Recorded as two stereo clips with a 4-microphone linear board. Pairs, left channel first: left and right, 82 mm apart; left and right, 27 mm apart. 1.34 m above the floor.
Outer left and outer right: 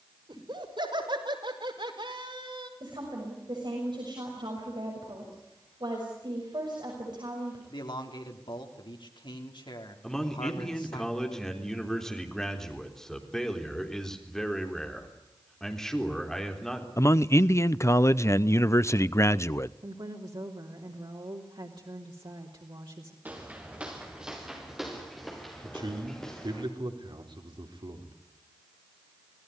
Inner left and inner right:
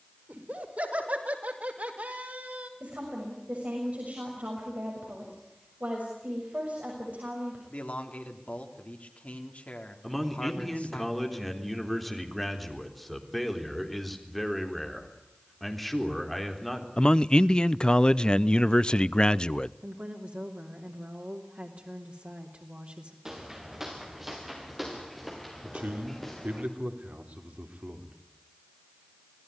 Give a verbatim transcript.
The company, the same which had shot Humphrey by the poet, was the first of the battalion. The elongated bulk of each cane chair. Among Indian college and university graduates, a failure is very rare. I'm sure I have not... Among Indian college and university graduates... And when it was over and Raoul had turned aside to wash his... The two biblical accounts of the flood.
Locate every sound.
0.3 s laughter: 75° right (ahead or behind), 6 m; by 2.7 s 85° right, 4.5 m
2.8 s a woman speaking: 65° right (ahead or behind), 6.5 m
7.7 s a man speaking: 70° left (ahead or behind), 4 m
10.0 s a man speaking: 5° left (ahead or behind), 4 m
17.0 s a man speaking: 35° left (ahead or behind), 0.7 m
19.8 s a woman speaking: 75° right (ahead or behind), 3 m
23.2 s footsteps: 20° right (ahead or behind), 5 m; by 26.6 s 10° left (ahead or behind), 8.5 m
25.6 s a man speaking: 75° right (ahead or behind), 4 m